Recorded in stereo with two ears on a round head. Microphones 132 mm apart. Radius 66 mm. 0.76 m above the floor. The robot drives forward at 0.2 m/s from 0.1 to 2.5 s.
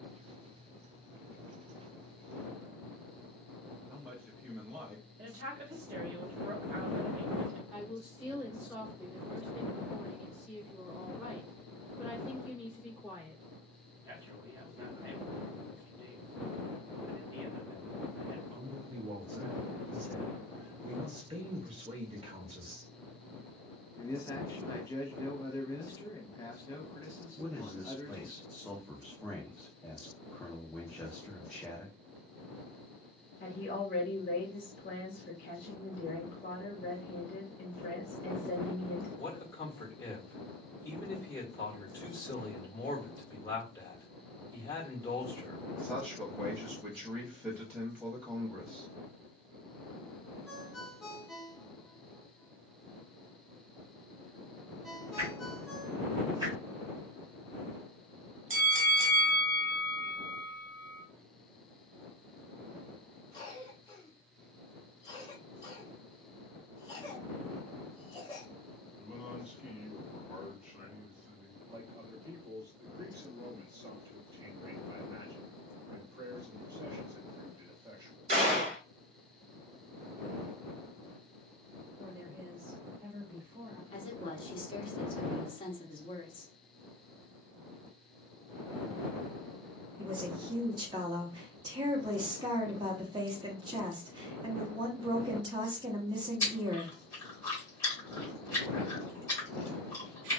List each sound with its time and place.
3.9 s a man speaking: 5° right (ahead or behind), 0.7 m
5.2 s a woman speaking: 55° right (ahead or behind), 1.0 m
7.7 s a woman speaking: 5° right (ahead or behind), 1.4 m
14.0 s a man speaking: 20° right (ahead or behind), 1.1 m
18.5 s a man speaking: 35° right (ahead or behind), 0.7 m
24.0 s a man speaking: 25° left (ahead or behind), 0.7 m
27.4 s a man speaking: 5° left (ahead or behind), 0.7 m
33.4 s a woman speaking: 50° left (ahead or behind), 1.0 m
39.2 s a man speaking: 20° left (ahead or behind), 1.3 m
45.8 s a man speaking: 10° right (ahead or behind), 0.8 m
50.5 s a ringtone: centre (ahead or behind), 0.7 m
55.2 s a whoosh: 30° right (ahead or behind), 1.4 m
58.5 s a bell: 50° right (ahead or behind), 0.8 m
63.3 s a cough: 25° left (ahead or behind), 1.3 m
69.0 s a man speaking: 5° right (ahead or behind), 1.0 m
71.7 s a man speaking: 25° right (ahead or behind), 1.2 m
78.3 s a gunshot: 50° right (ahead or behind), 1.3 m
82.0 s a woman speaking: 20° right (ahead or behind), 1.0 m
83.9 s a woman speaking: 35° left (ahead or behind), 0.9 m
90.0 s a woman speaking: 30° right (ahead or behind), 0.8 m
96.4 s chewing: 20° left (ahead or behind), 1.4 m